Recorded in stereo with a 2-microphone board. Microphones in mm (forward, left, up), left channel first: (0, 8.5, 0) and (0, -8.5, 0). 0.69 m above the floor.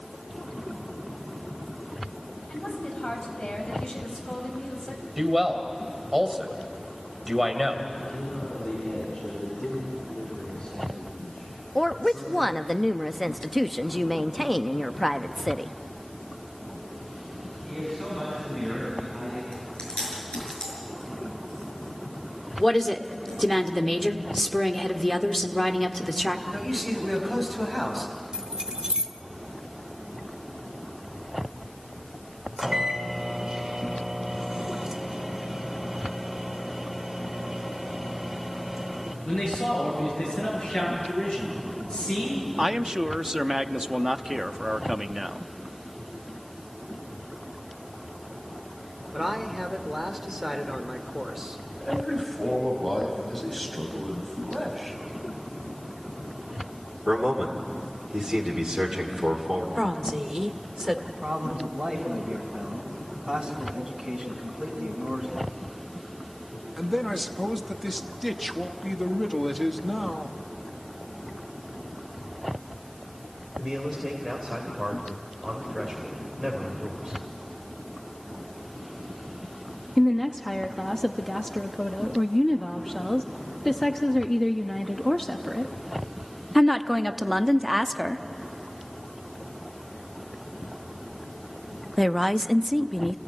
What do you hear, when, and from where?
2.5 s a woman speaking: 65° left (ahead or behind), 5 m
5.2 s a man speaking: 10° right (ahead or behind), 3 m
7.9 s a man speaking: 75° left (ahead or behind), 6 m
11.8 s a woman speaking: 10° left (ahead or behind), 0.5 m
17.6 s a man speaking: 65° left (ahead or behind), 8 m
19.5 s chewing: 60° left (ahead or behind), 7 m
22.6 s a woman speaking: 20° left (ahead or behind), 1.4 m
26.5 s a man speaking: 10° right (ahead or behind), 4.5 m
28.3 s keys jangling: 55° right (ahead or behind), 0.8 m
32.6 s a microwave: 45° right (ahead or behind), 2 m
39.2 s a man speaking: 80° left, 9.5 m
42.6 s a man speaking: 50° right (ahead or behind), 0.7 m
49.1 s a man speaking: 35° right (ahead or behind), 2.0 m
51.8 s a man speaking: 25° left (ahead or behind), 4.5 m
57.1 s a man speaking: 60° right (ahead or behind), 2.5 m
59.8 s a woman speaking: 45° right (ahead or behind), 1.6 m
61.1 s a man speaking: 80° right, 3.5 m
66.8 s a man speaking: 10° right (ahead or behind), 1.1 m
73.6 s a man speaking: 50° right (ahead or behind), 2.5 m
80.0 s a woman speaking: 25° left (ahead or behind), 0.8 m
86.5 s a woman speaking: centre (ahead or behind), 0.7 m
92.0 s a woman speaking: 20° right (ahead or behind), 0.6 m